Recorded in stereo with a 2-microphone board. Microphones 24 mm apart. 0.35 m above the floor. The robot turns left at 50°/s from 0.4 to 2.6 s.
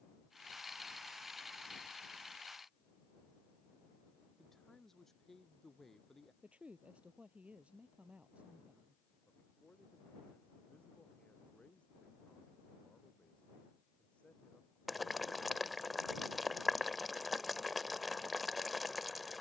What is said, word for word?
The times which paved the way for the The truth as to what he is may come out sometime. But before they could speak, an invisible hand raised Victon from the marble base and set him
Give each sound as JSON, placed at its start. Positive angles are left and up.
{"t": 4.4, "sound": "a man speaking", "side_deg": 15}
{"t": 6.4, "sound": "a woman speaking", "side_deg": -70}
{"t": 9.3, "sound": "a man speaking", "side_deg": 65}
{"t": 14.9, "sound": "boiling", "side_deg": -5}